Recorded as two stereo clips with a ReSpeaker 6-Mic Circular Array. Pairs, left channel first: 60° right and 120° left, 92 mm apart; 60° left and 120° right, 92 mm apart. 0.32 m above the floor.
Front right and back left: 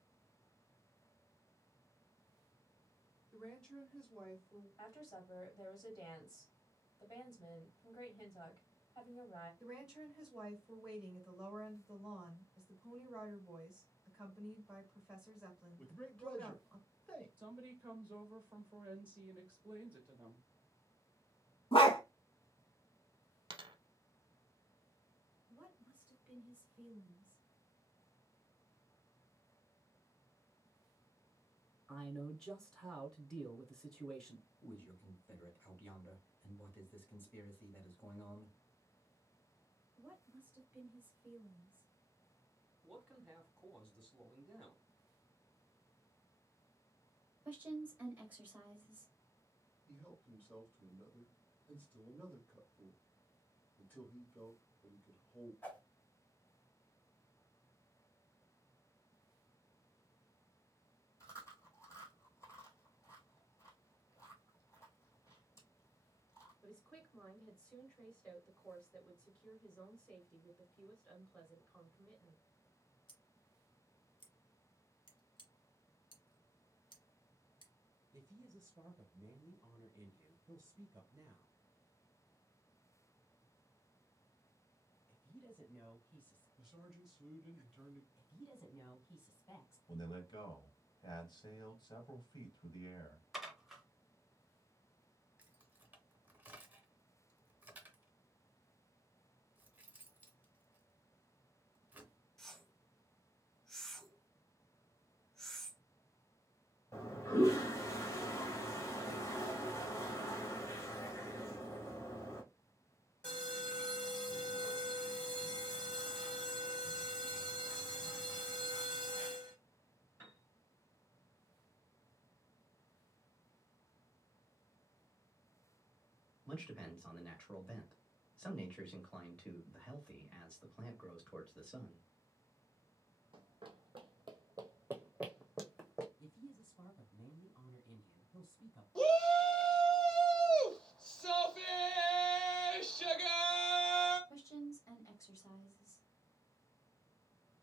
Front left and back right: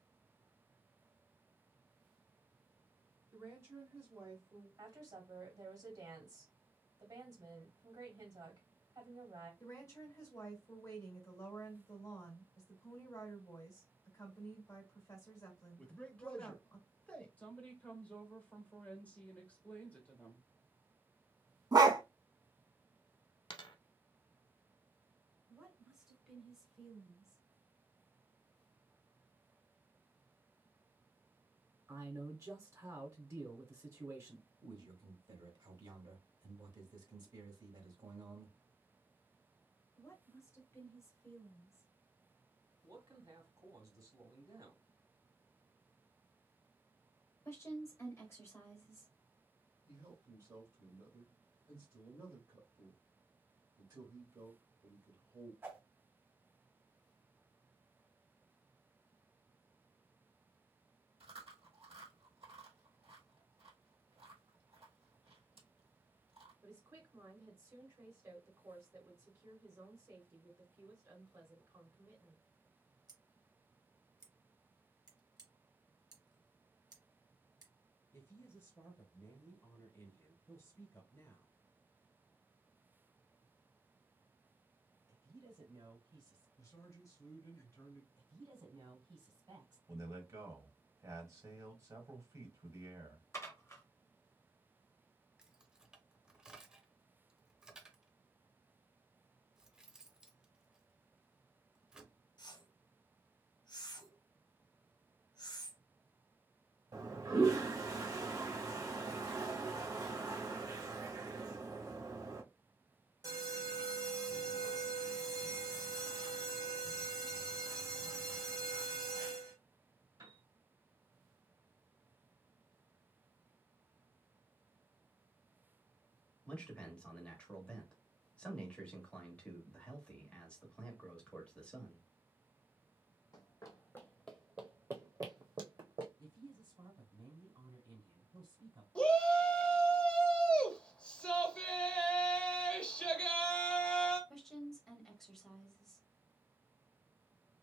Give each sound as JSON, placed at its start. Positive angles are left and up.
{"t": 3.3, "sound": "a woman speaking", "azimuth_deg": -130, "distance_m": 0.9}
{"t": 4.8, "sound": "a woman speaking", "azimuth_deg": -95, "distance_m": 2.0}
{"t": 9.6, "sound": "a woman speaking", "azimuth_deg": 40, "distance_m": 1.6}
{"t": 15.8, "sound": "a man speaking", "azimuth_deg": 0, "distance_m": 1.0}
{"t": 17.4, "sound": "a woman speaking", "azimuth_deg": 95, "distance_m": 1.1}
{"t": 21.7, "sound": "a dog barking", "azimuth_deg": -70, "distance_m": 0.6}
{"t": 23.5, "sound": "a dropped coin", "azimuth_deg": 95, "distance_m": 0.6}
{"t": 25.5, "sound": "a woman speaking", "azimuth_deg": 160, "distance_m": 1.5}
{"t": 31.9, "sound": "a man speaking", "azimuth_deg": -135, "distance_m": 1.0}
{"t": 34.6, "sound": "a man speaking", "azimuth_deg": -120, "distance_m": 1.5}
{"t": 40.0, "sound": "a woman speaking", "azimuth_deg": 70, "distance_m": 0.9}
{"t": 42.8, "sound": "a man speaking", "azimuth_deg": -140, "distance_m": 1.8}
{"t": 47.5, "sound": "a woman speaking", "azimuth_deg": 70, "distance_m": 1.6}
{"t": 49.9, "sound": "a man speaking", "azimuth_deg": -125, "distance_m": 1.8}
{"t": 55.6, "sound": "a whoosh", "azimuth_deg": -100, "distance_m": 1.1}
{"t": 61.2, "sound": "chewing", "azimuth_deg": -115, "distance_m": 1.6}
{"t": 66.6, "sound": "a woman speaking", "azimuth_deg": -130, "distance_m": 1.1}
{"t": 73.1, "sound": "scissors", "azimuth_deg": -75, "distance_m": 0.9}
{"t": 78.1, "sound": "a woman speaking", "azimuth_deg": 95, "distance_m": 1.7}
{"t": 85.1, "sound": "a woman speaking", "azimuth_deg": -120, "distance_m": 2.0}
{"t": 86.6, "sound": "a man speaking", "azimuth_deg": 40, "distance_m": 1.9}
{"t": 88.2, "sound": "a woman speaking", "azimuth_deg": -110, "distance_m": 2.0}
{"t": 89.9, "sound": "a man speaking", "azimuth_deg": -75, "distance_m": 1.5}
{"t": 93.3, "sound": "dishes clattering", "azimuth_deg": 35, "distance_m": 0.7}
{"t": 95.4, "sound": "keys jangling", "azimuth_deg": 170, "distance_m": 0.7}
{"t": 102.4, "sound": "a whoosh", "azimuth_deg": 25, "distance_m": 0.6}
{"t": 106.9, "sound": "a toilet flushing", "azimuth_deg": -95, "distance_m": 0.8}
{"t": 113.2, "sound": "an alarm", "azimuth_deg": -130, "distance_m": 2.5}
{"t": 120.2, "sound": "a piano", "azimuth_deg": -110, "distance_m": 1.9}
{"t": 126.5, "sound": "a man speaking", "azimuth_deg": 0, "distance_m": 1.2}
{"t": 133.3, "sound": "running footsteps", "azimuth_deg": 100, "distance_m": 0.9}
{"t": 136.2, "sound": "a woman speaking", "azimuth_deg": -100, "distance_m": 2.0}
{"t": 138.9, "sound": "a shout", "azimuth_deg": 5, "distance_m": 0.9}
{"t": 144.3, "sound": "a woman speaking", "azimuth_deg": -25, "distance_m": 1.1}